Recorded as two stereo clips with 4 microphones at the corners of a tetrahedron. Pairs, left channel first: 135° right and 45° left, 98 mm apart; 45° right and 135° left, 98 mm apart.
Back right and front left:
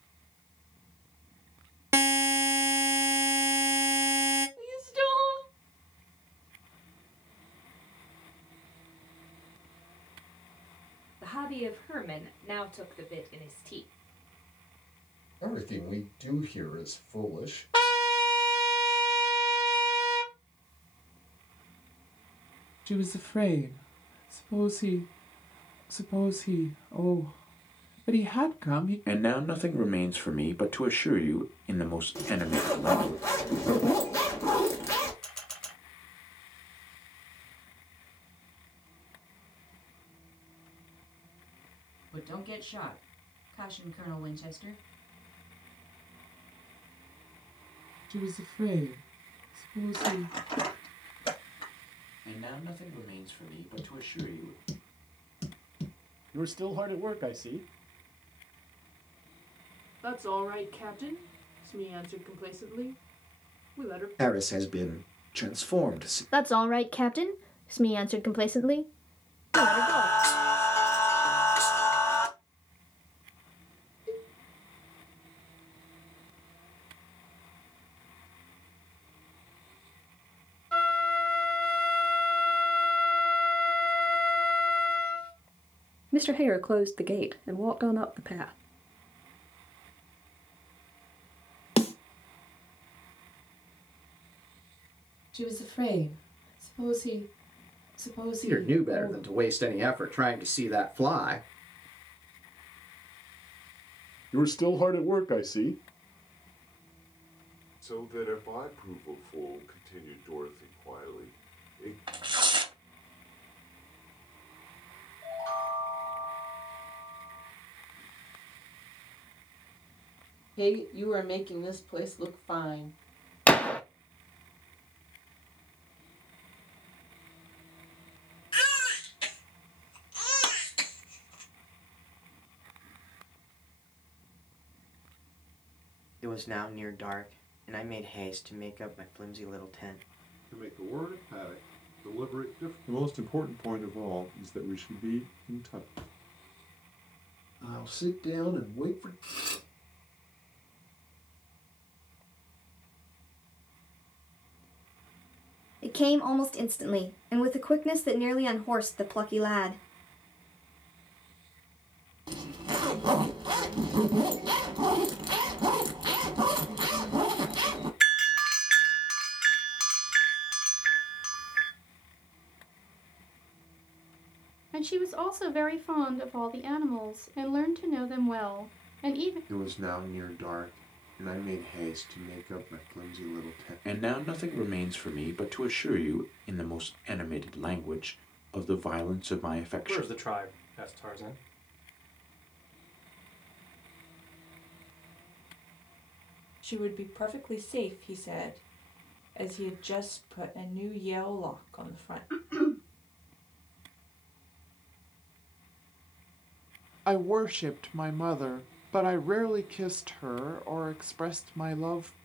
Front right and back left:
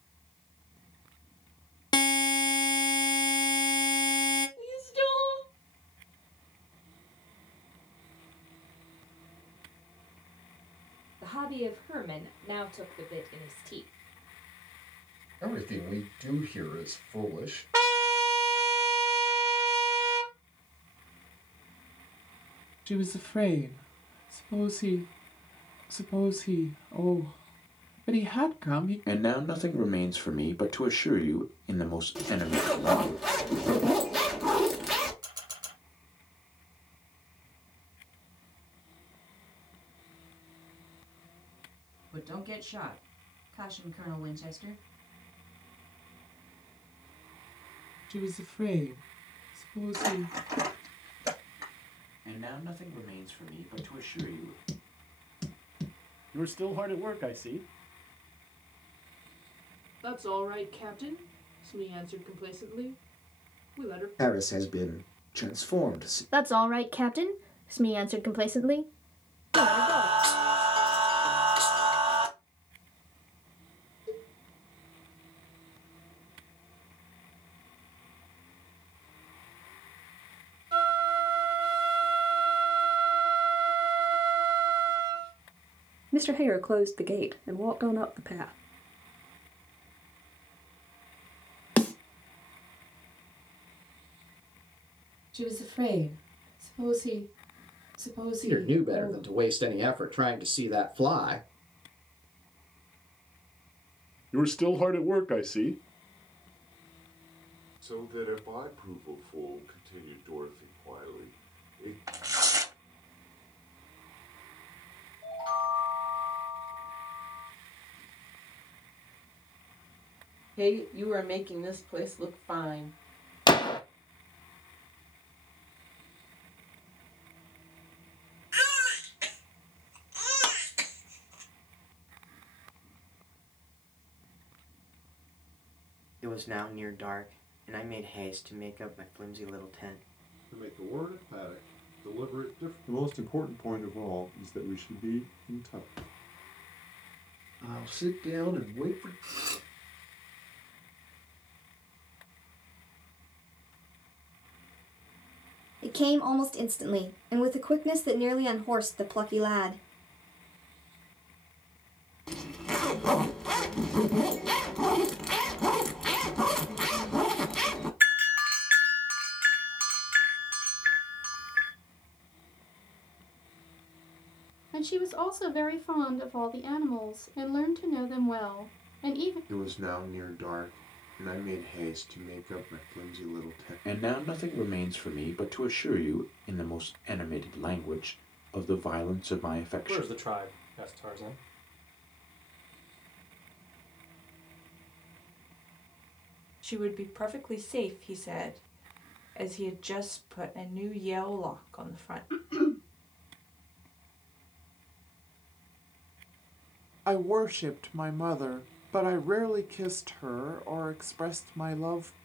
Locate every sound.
1.9 s a buzzer: 15° right, 0.5 m
4.6 s crying: 35° right, 0.5 m
11.2 s a woman speaking: 160° left, 1.6 m
15.4 s a man speaking: 150° right, 2 m
17.7 s a trumpet: 170° right, 2.5 m
22.9 s a woman speaking: 95° right, 0.8 m
29.1 s a man speaking: 75° right, 0.9 m
32.1 s a zipper: 135° right, 1.1 m
35.2 s a camera shutter: 145° left, 1.4 m
42.1 s a woman speaking: 175° right, 3 m
48.1 s a woman speaking: 50° left, 0.9 m
49.9 s crumpling: 170° right, 2 m
52.2 s a man speaking: 170° right, 2.5 m
53.8 s tapping: 130° right, 1.4 m
56.3 s a man speaking: 75° left, 0.7 m
60.0 s a woman speaking: 115° left, 1.3 m
64.2 s a man speaking: 45° right, 0.9 m
66.3 s a woman speaking: 170° left, 0.5 m
69.5 s singing: 160° left, 0.9 m
74.1 s a cowbell: 120° left, 1.0 m
80.7 s a flute: 150° left, 1.6 m
86.1 s a woman speaking: 100° left, 0.5 m
91.8 s a snare drum: 120° right, 0.9 m
95.3 s a woman speaking: straight behind, 2.5 m
98.4 s a man speaking: 115° left, 1.4 m
104.3 s a man speaking: 120° right, 0.7 m
107.8 s a man speaking: 165° left, 2 m
112.1 s tearing paper: 85° left, 0.6 m
115.2 s a chime: 170° left, 2 m
120.6 s a woman speaking: 155° right, 1.9 m
123.5 s a gunshot: 65° right, 0.6 m
128.5 s a baby crying: 165° right, 1.6 m
130.4 s a clap: 115° right, 1.5 m
136.2 s a man speaking: 170° left, 0.9 m
140.5 s a man speaking: 120° left, 1.5 m
142.9 s a man speaking: 45° right, 0.7 m
146.0 s a splash: 140° right, 2.0 m
147.6 s a man speaking: 150° right, 1.9 m
149.2 s cutlery clinking: 175° right, 2.5 m
155.8 s a woman speaking: 150° left, 0.9 m
162.3 s a zipper: 35° left, 0.8 m
168.0 s a doorbell: 125° left, 0.9 m
174.7 s a woman speaking: 30° right, 0.9 m
179.5 s a man speaking: 105° left, 1.1 m
183.8 s a man speaking: 50° right, 1.0 m
189.9 s a man speaking: 155° left, 1.5 m
196.6 s a woman speaking: 140° right, 1.9 m
202.3 s throat clearing: 65° right, 0.9 m
207.1 s a woman speaking: 110° left, 0.6 m